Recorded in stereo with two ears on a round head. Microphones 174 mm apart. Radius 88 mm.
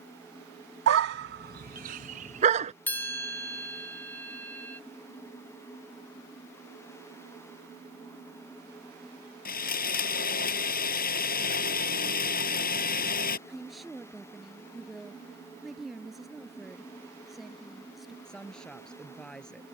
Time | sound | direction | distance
0.9 | a dog barking | 70° right (ahead or behind) | ?
2.9 | a bell | 10° left (ahead or behind) | ?
9.4 | sawing | 50° left (ahead or behind) | ?
13.5 | a woman speaking | centre (ahead or behind) | ?
18.2 | a woman speaking | 5° left (ahead or behind) | ?